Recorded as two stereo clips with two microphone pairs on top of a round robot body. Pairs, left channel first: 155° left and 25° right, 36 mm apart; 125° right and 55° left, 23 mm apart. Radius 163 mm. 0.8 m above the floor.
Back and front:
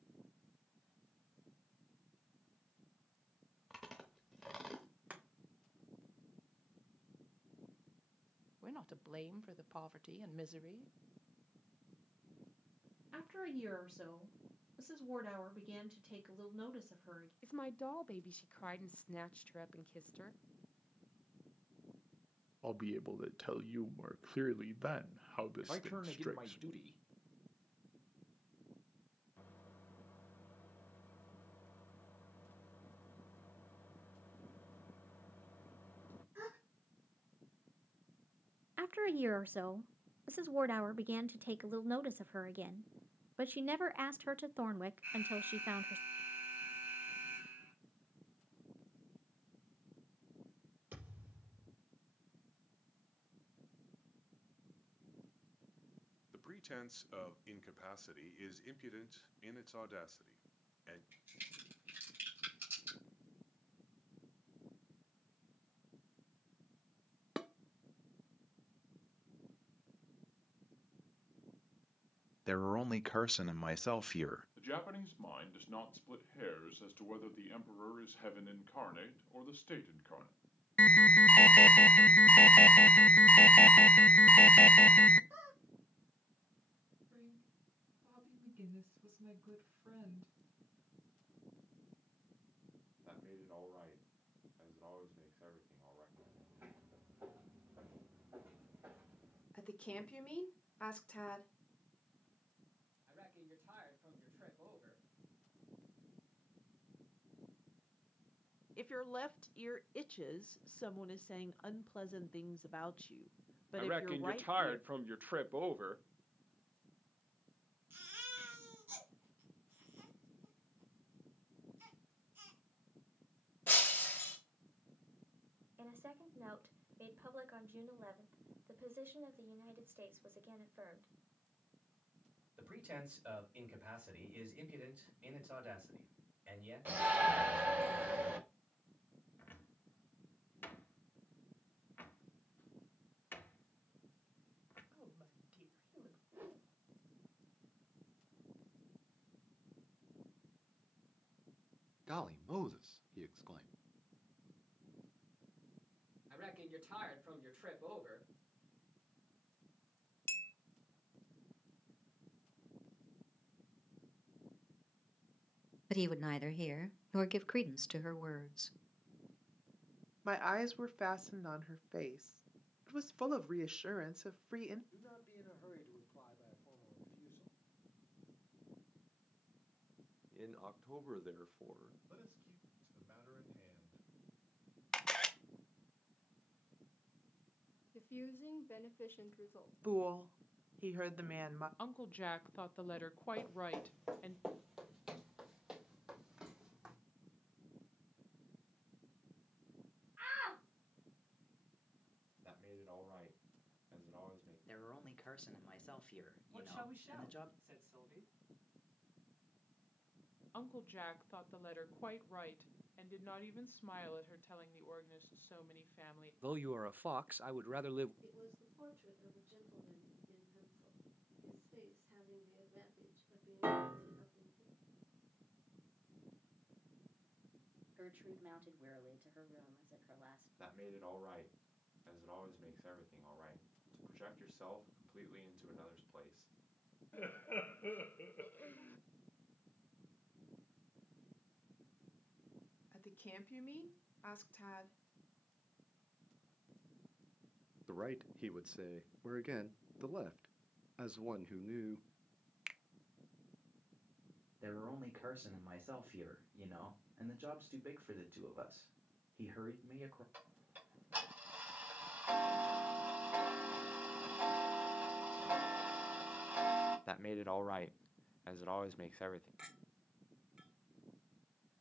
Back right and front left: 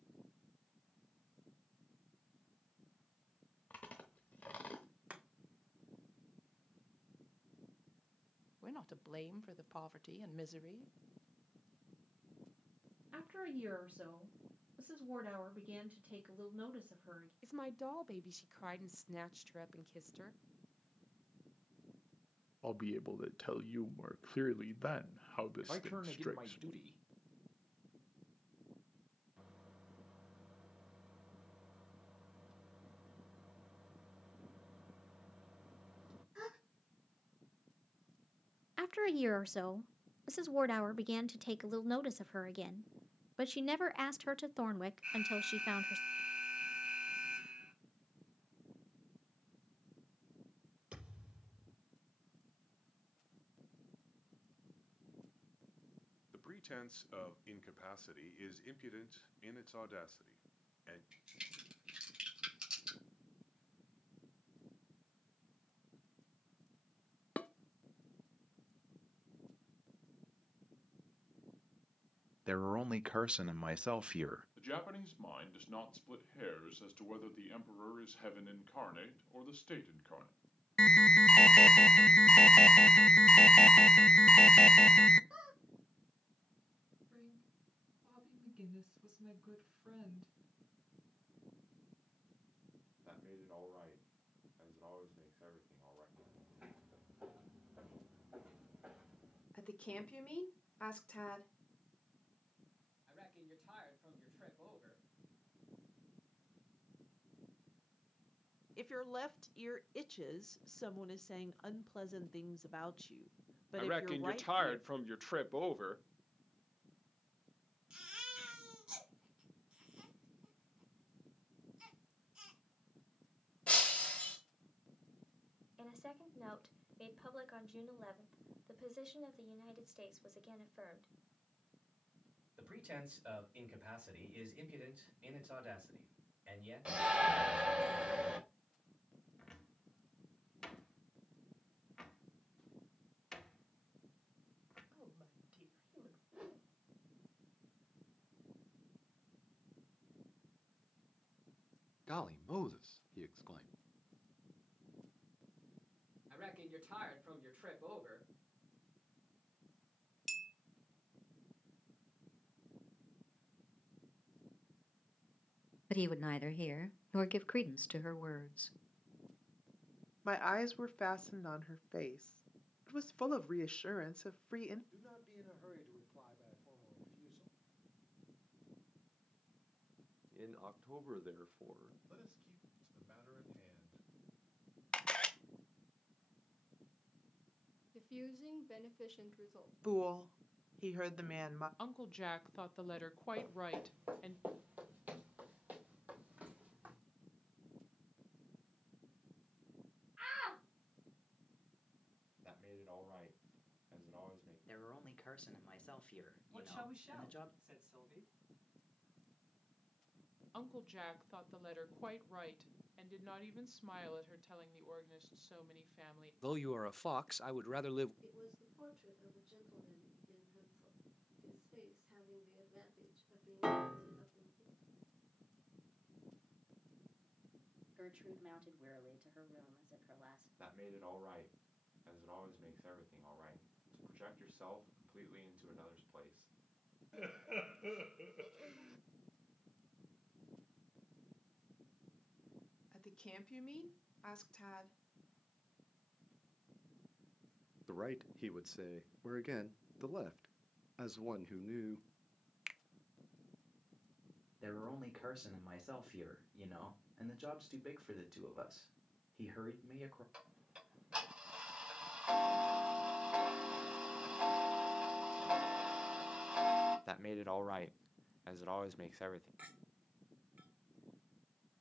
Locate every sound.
3.7 s chewing: 120° right, 0.7 m
5.1 s chopping: 25° left, 1.6 m
8.6 s a woman speaking: 45° right, 0.8 m
13.1 s a woman speaking: 35° left, 1.8 m
17.4 s a woman speaking: 140° left, 0.7 m
22.6 s a man speaking: 85° right, 0.6 m
25.6 s a man speaking: 45° left, 1.1 m
29.4 s a microwave: 120° left, 0.6 m
36.4 s a gasp: straight ahead, 3 m
38.8 s a woman speaking: 20° right, 0.6 m
45.0 s an alarm: 10° left, 5.5 m
50.9 s a thud: 10° left, 5 m
56.3 s a man speaking: 120° right, 1.0 m
61.1 s a crack: straight ahead, 5 m
67.4 s dishes clattering: 105° right, 0.6 m
72.5 s a man speaking: 80° left, 0.6 m
74.6 s a man speaking: 165° right, 1.5 m
80.8 s an alarm: 165° right, 0.6 m
85.3 s a squeak: 10° left, 3.5 m
87.1 s a woman speaking: straight ahead, 5.5 m
93.0 s a man speaking: 30° left, 1.8 m
96.2 s footsteps: 5° left, 5.5 m; by 99.4 s straight ahead, 4 m
99.5 s a woman speaking: 145° right, 1.6 m
103.1 s a man speaking: 15° right, 2.5 m
108.8 s a woman speaking: straight behind, 0.7 m
113.8 s a man speaking: 25° right, 0.9 m
117.9 s a baby crying: 5° left, 3 m
123.7 s breaking glass: 170° right, 1.8 m
125.8 s a woman speaking: 10° right, 2 m
132.6 s a man speaking: 25° left, 5 m
136.8 s a shout: 5° left, 4.5 m
139.4 s a cupboard door: 170° left, 1.9 m
144.9 s a woman speaking: 30° left, 4.5 m
146.3 s a whoosh: 10° left, 0.7 m
152.1 s a man speaking: 90° right, 0.9 m
156.3 s a man speaking: 20° left, 3.5 m
160.3 s a clink: 140° left, 0.6 m
165.9 s a woman speaking: 125° right, 0.6 m
170.2 s a woman speaking: 85° right, 0.9 m
174.9 s a man speaking: 145° left, 2.5 m
180.3 s a man speaking: 45° left, 1.2 m
182.1 s a man speaking: 25° left, 5 m
184.9 s a camera shutter: 140° right, 1.2 m
187.9 s a woman speaking: 135° left, 1.3 m
189.8 s a woman speaking: 10° left, 1.0 m
191.8 s a woman speaking: 170° right, 0.8 m
193.4 s footsteps: 70° left, 1.2 m; by 197.0 s 45° left, 3 m
200.2 s a shout: 15° left, 4 m
202.4 s a man speaking: 5° right, 5.5 m
204.7 s a man speaking: 150° right, 1.5 m
206.5 s a man speaking: 5° left, 6 m
210.5 s a woman speaking: 130° left, 1.1 m
216.4 s a man speaking: 45° right, 0.5 m
218.2 s a woman speaking: 10° right, 3 m
223.6 s a piano: 5° right, 1.9 m
228.0 s a woman speaking: 15° left, 3 m
230.6 s a man speaking: 35° left, 2 m
237.1 s laughter: 125° left, 0.9 m
242.9 s a woman speaking: straight behind, 1.7 m
247.9 s a man speaking: straight ahead, 0.8 m
252.7 s a finger snap: 15° left, 0.5 m
254.6 s a man speaking: 10° right, 2.0 m
260.3 s ticking: 10° left, 5.5 m
267.1 s a man speaking: 140° left, 0.6 m
269.6 s a clink: 45° left, 2 m